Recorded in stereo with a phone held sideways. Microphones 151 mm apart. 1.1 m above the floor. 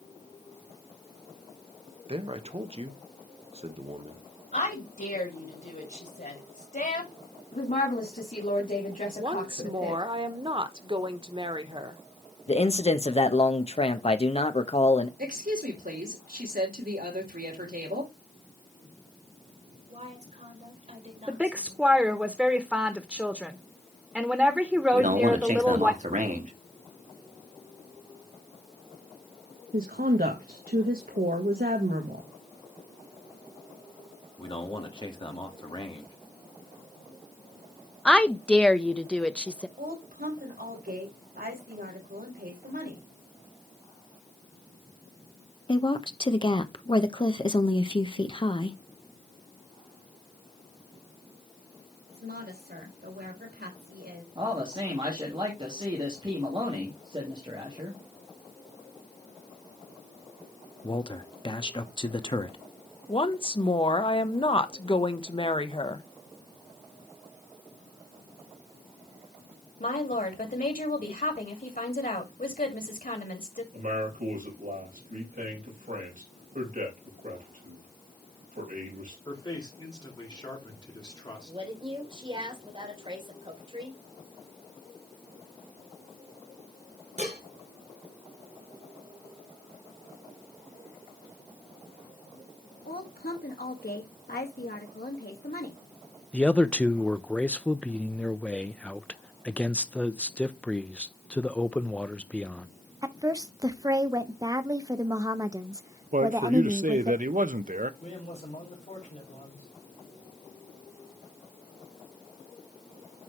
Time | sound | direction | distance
2.1 | a man speaking | 40° right (ahead or behind) | 1.0 m
4.5 | a woman speaking | 65° left (ahead or behind) | 3 m
7.5 | a woman speaking | 55° left (ahead or behind) | 2 m
9.2 | a woman speaking | 30° right (ahead or behind) | 1.1 m
12.5 | a man speaking | 40° left (ahead or behind) | 0.9 m
15.2 | a woman speaking | 70° right (ahead or behind) | 3.5 m
19.9 | a woman speaking | 45° right (ahead or behind) | 5.5 m
21.3 | a woman speaking | 5° right (ahead or behind) | 1.0 m
24.9 | a man speaking | 50° right (ahead or behind) | 1.6 m
29.7 | a woman speaking | 65° right (ahead or behind) | 1.3 m
34.4 | a man speaking | 30° left (ahead or behind) | 1.8 m
38.0 | a woman speaking | 5° left (ahead or behind) | 0.7 m
39.8 | a woman speaking | 70° right (ahead or behind) | 4 m
45.7 | a woman speaking | 30° left (ahead or behind) | 0.9 m
52.1 | a woman speaking | 80° right | 4 m
54.4 | a man speaking | 30° right (ahead or behind) | 2.5 m
60.8 | a man speaking | 30° left (ahead or behind) | 1.0 m
63.1 | a woman speaking | 35° left (ahead or behind) | 0.8 m
69.8 | a woman speaking | 60° left (ahead or behind) | 2.5 m
73.7 | a man speaking | 60° right (ahead or behind) | 5 m
79.2 | a man speaking | 30° left (ahead or behind) | 3 m
81.5 | a woman speaking | 30° right (ahead or behind) | 3.5 m
87.2 | dishes clattering | 45° right (ahead or behind) | 2.5 m
92.9 | a woman speaking | 75° left (ahead or behind) | 1.9 m
96.3 | a man speaking | 10° left (ahead or behind) | 0.5 m
103.0 | a woman speaking | 20° right (ahead or behind) | 0.8 m
106.1 | a man speaking | 55° right (ahead or behind) | 0.7 m
108.0 | a man speaking | 50° left (ahead or behind) | 4 m